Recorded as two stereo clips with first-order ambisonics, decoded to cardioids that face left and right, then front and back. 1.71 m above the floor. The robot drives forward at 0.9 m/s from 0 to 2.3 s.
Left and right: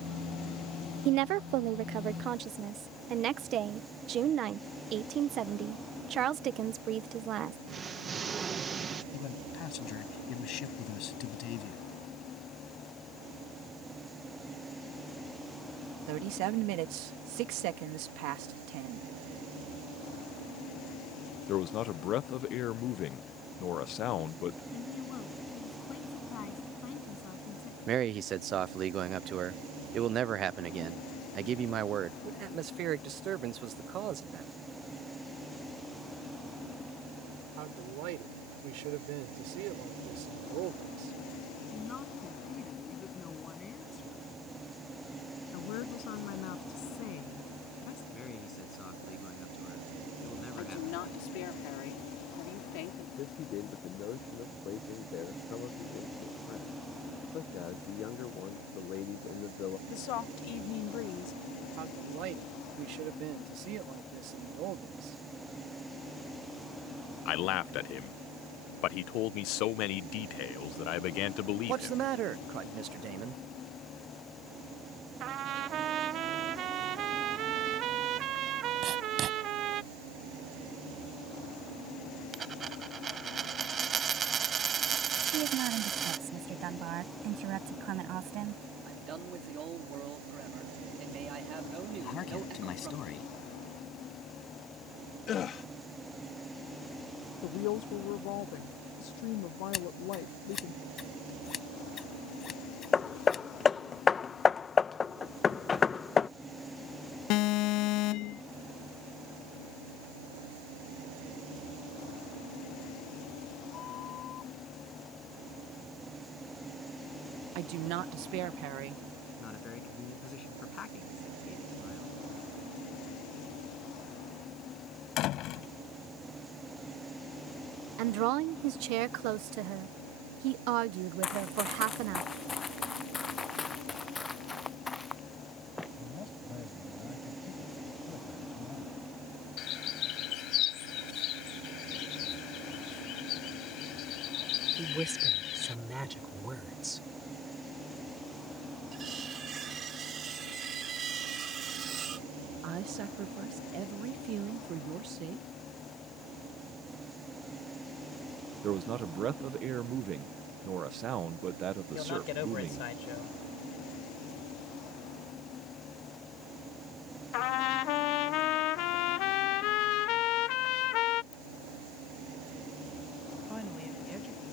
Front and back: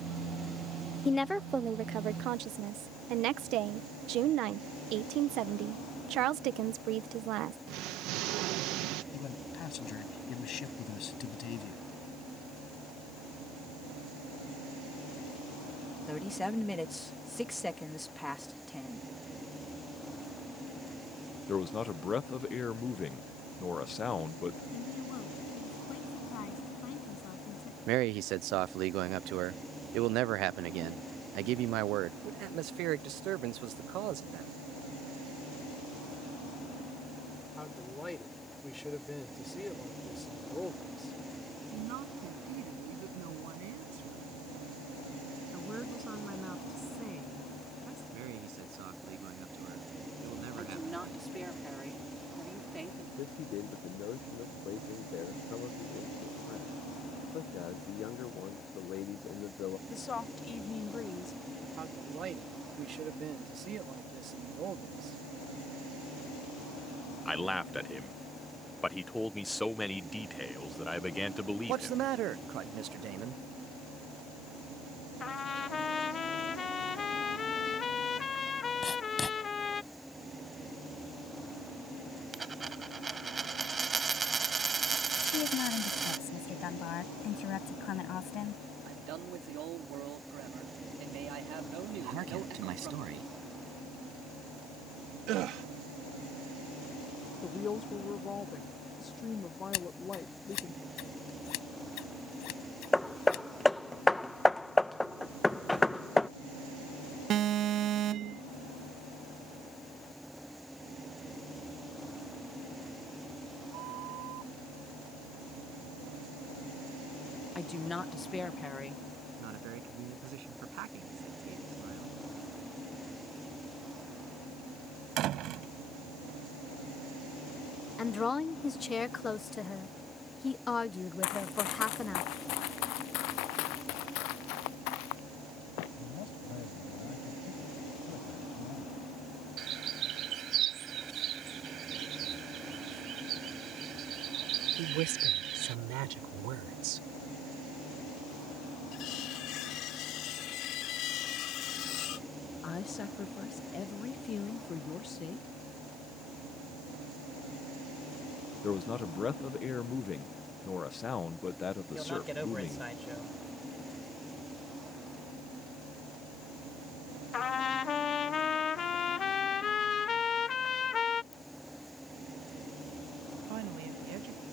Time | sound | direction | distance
1.1 | a woman speaking | 70° right | ?
7.7 | an explosion | 155° right | ?
9.1 | a man speaking | 50° left | ?
16.1 | a woman speaking | 85° right | ?
21.5 | a man speaking | 60° left | ?
24.7 | a woman speaking | 40° left | ?
27.9 | a man speaking | 145° right | ?
32.2 | a man speaking | 140° right | ?
37.6 | a man speaking | 80° right | ?
41.7 | a woman speaking | 165° left | ?
45.5 | a woman speaking | 100° left | ?
48.1 | a man speaking | 165° left | ?
50.6 | a woman speaking | 95° left | ?
53.1 | a man speaking | 45° left | ?
59.9 | a woman speaking | 65° left | ?
61.8 | a man speaking | 120° right | ?
67.2 | a man speaking | 85° left | ?
71.7 | a man speaking | 135° right | ?
75.2 | a trumpet | 60° right | ?
78.8 | writing | 70° right | ?
82.3 | a dropped coin | 120° right | ?
85.2 | a woman speaking | 50° right | ?
88.8 | a man speaking | 145° right | ?
92.0 | a man speaking | 145° left | ?
95.3 | a gasp | 145° left | ?
97.4 | a woman speaking | 70° left | ?
99.7 | scissors | 25° left | ?
102.9 | hammering | 75° left | ?
107.3 | an alarm | 125° left | ?
113.7 | a flute | 145° left | ?
117.5 | a woman speaking | 75° right | ?
119.4 | a man speaking | 150° left | ?
125.2 | a door slam | 135° left | ?
128.0 | a woman speaking | 75° right | ?
131.2 | running footsteps | 25° left | ?
136.0 | a man speaking | 30° left | ?
139.6 | a bird | 130° left | ?
144.8 | a woman speaking | 175° right | ?
148.9 | cutlery clinking | 30° right | ?
152.6 | a woman speaking | 55° right | ?
158.6 | a man speaking | 60° right | ?
161.9 | a man speaking | 90° left | ?
167.3 | a trumpet | 65° left | ?
171.3 | a ringtone | 85° left | ?
173.5 | a woman speaking | straight behind | ?